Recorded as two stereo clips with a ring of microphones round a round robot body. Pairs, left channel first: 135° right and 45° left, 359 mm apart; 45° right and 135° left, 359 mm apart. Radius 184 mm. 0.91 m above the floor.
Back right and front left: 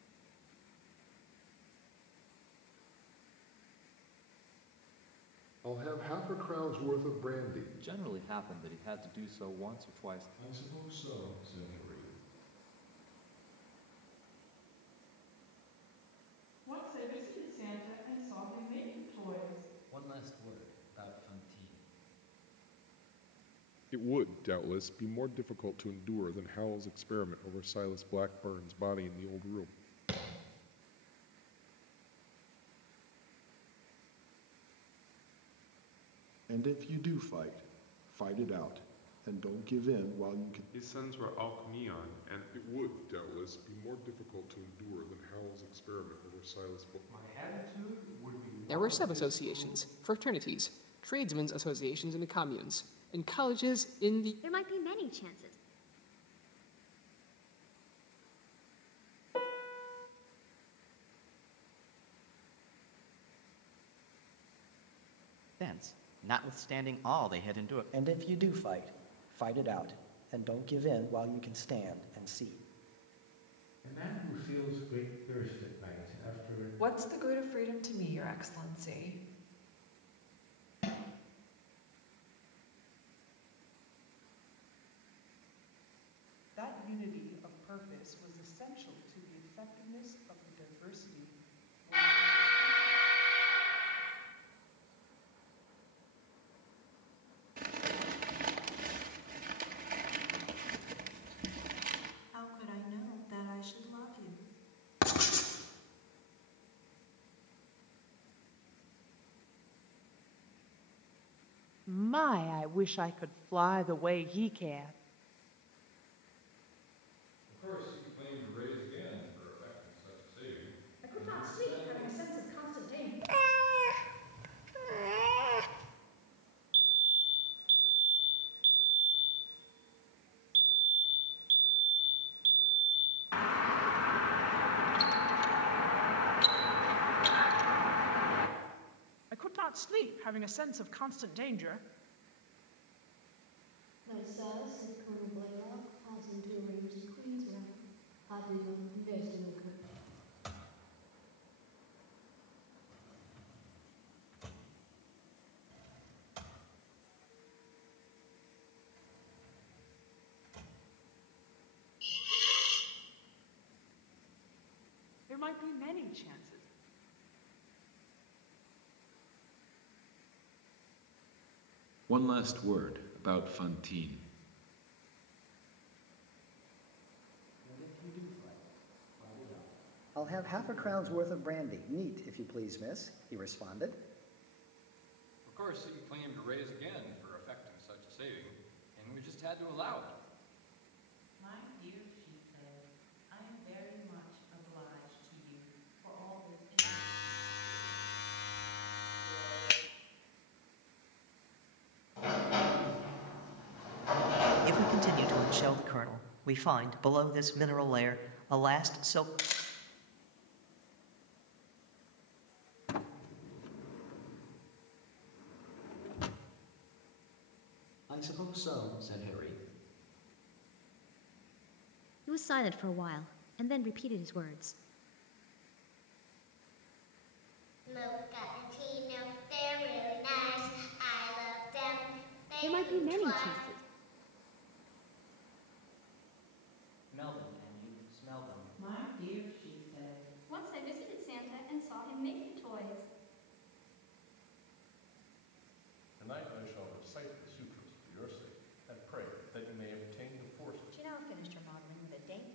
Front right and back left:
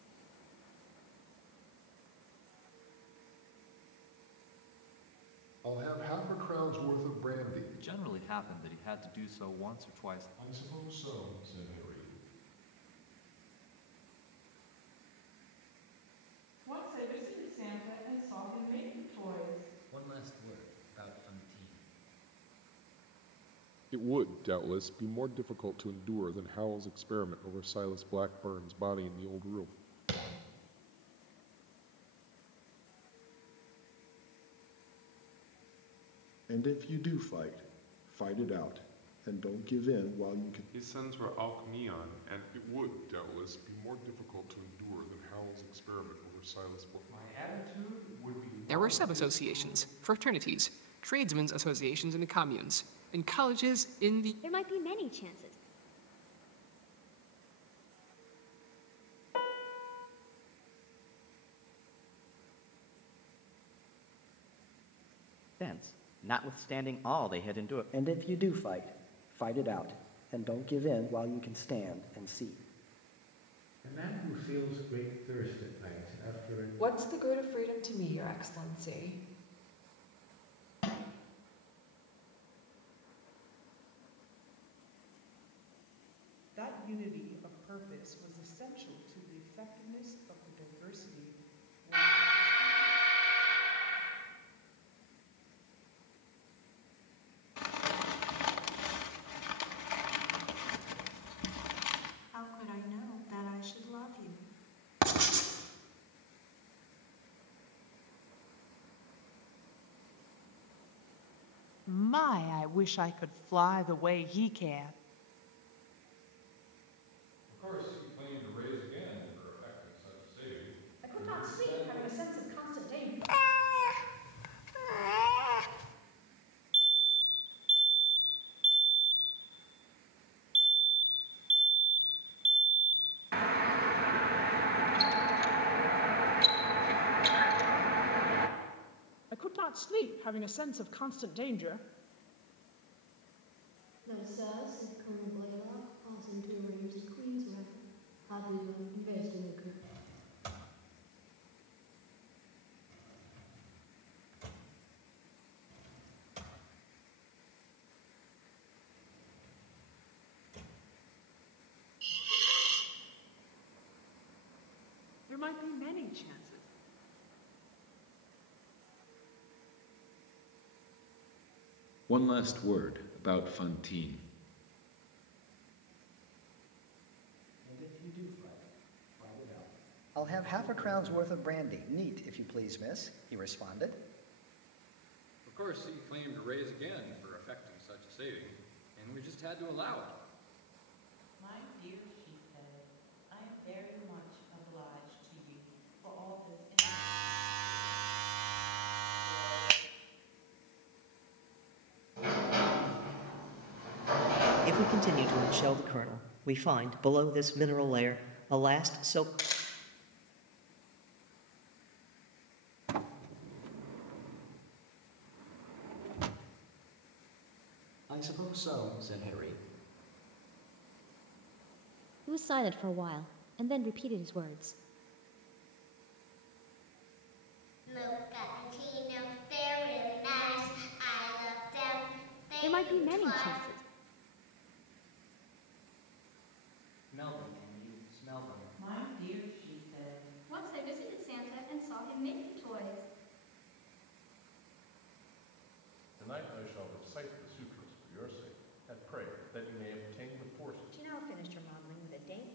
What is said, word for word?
I'll have half a crown's worth of brandy. It generally happened that he had to do so once or twice. I suppose so, said Henry. Once I visited Santa and saw him making toys. One last word about Fantine. It would, doubtless, be more difficult to endure than Howell's experiment over Silas Blackburn's body in the old room. And if you do fight, fight it out, and don't give in while you can. His sons were Alcmaeon, and it would, doubtless, be more difficult to endure than Howell's experiment over Silas Blackburn. My attitude would be. There were sub-associations, fraternities, tradesmen's associations in the communes, and colleges in the. There might be many chances. Thence, notwithstanding all they had endured. And if you do fight, fight it out, and don't give in while you can stand and see. A man who feels great thirst at night after a... What's the good of freedom to me, Your Excellency? That unity of purpose was essential to the effectiveness of the diversity. How could I know that I should love you? My, I wish I could fly the way he can. Of course, he claimed to raise again for effecting such a saving. I could not sleep by my sense of constant danger. I could not sleep, having a sense of constant danger. Malsa, said Colonel Blaylock, pausing to arrange the Queen's weapon. Hadoulan, Besdeloka. There might be many chances. One last word about Fantine. And if you do fight, fight it out. I'll have half a crown's worth of brandy. Neat, if you please, miss, he responded. Of course, he claimed to raise again for effecting such a saving, and we just had to allow it. My dear Sheephead, I am very much obliged to you for all this. If we continue to unshell the kernel, we find below this mineral layer a last silk. I suppose so, said Henry. He was silent for a while, and then repeated his words. Mocha and Tino, they're really nice. I love them. They there might be many twice. Chances. Smell them, Andy. Smell them. My dear, she said. Once I visited Santa and saw him making toys. Tonight I shall recite the sutras for your sake, and pray that you may obtain the force. She now finished her modeling with a dainty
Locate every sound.
5.6 s a man speaking: 130° left, 3 m
7.7 s a man speaking: 30° right, 1.2 m
10.4 s a man speaking: 165° left, 7 m
16.7 s a woman speaking: 175° left, 6 m
19.9 s a man speaking: 165° right, 4.5 m
23.9 s a man speaking: 165° right, 0.5 m
30.1 s tapping: 130° left, 4 m
36.5 s a man speaking: 10° left, 1.2 m
40.7 s a man speaking: straight behind, 2.5 m
42.5 s a man speaking: 160° left, 2 m
47.1 s a man speaking: 125° left, 9.5 m
48.7 s a man speaking: 150° left, 0.6 m
54.4 s a woman speaking: 105° right, 0.9 m
59.3 s a piano: 60° right, 1.7 m
65.6 s a man speaking: 40° left, 0.8 m
67.9 s a man speaking: 40° left, 1.3 m
73.8 s a man speaking: 170° right, 4.5 m
76.8 s a woman speaking: 120° right, 3.5 m
80.8 s a snare drum: 70° right, 2.5 m
86.6 s a woman speaking: 160° right, 4 m
91.9 s an alarm: 175° right, 10 m
97.6 s crumpling: 20° right, 1.4 m
102.3 s a woman speaking: 85° right, 4 m
105.0 s writing: 175° left, 2.5 m
111.9 s a woman speaking: 40° right, 0.6 m
117.5 s a man speaking: 170° left, 6.5 m
121.0 s a woman speaking: 165° left, 4 m
123.2 s a cat meowing: 20° right, 0.8 m
126.7 s a fire alarm: 65° left, 3 m
133.3 s a doorbell: 170° right, 2 m
139.3 s a woman speaking: 30° left, 1.0 m
144.1 s a woman speaking: 85° left, 4 m
149.8 s a drawer: 135° left, 2.5 m
155.7 s a drawer: 65° left, 2.5 m
162.0 s a hiss: straight behind, 1.0 m
165.3 s a woman speaking: 100° right, 2 m
172.1 s a man speaking: 10° left, 1.5 m
177.6 s a man speaking: 175° left, 9 m
180.2 s a man speaking: 125° left, 1.7 m
185.5 s a man speaking: 80° left, 3 m
191.4 s a woman speaking: 100° left, 7.5 m
196.8 s a buzzer: 165° left, 0.6 m
202.2 s a sliding door: 160° right, 7 m
204.7 s a man speaking: 65° left, 1.0 m
209.4 s a camera shutter: 125° right, 3.5 m
212.9 s a sliding door: 175° left, 0.7 m
218.1 s a man speaking: straight behind, 3.5 m
222.3 s a woman speaking: 160° right, 0.6 m
227.9 s singing: 100° right, 7 m
232.6 s a woman speaking: 25° right, 0.6 m
237.1 s a man speaking: 110° right, 5.5 m
238.8 s a woman speaking: 150° left, 8.5 m
240.5 s a woman speaking: 175° right, 7 m
246.2 s a man speaking: 140° right, 6.5 m
250.9 s a woman speaking: 110° right, 4 m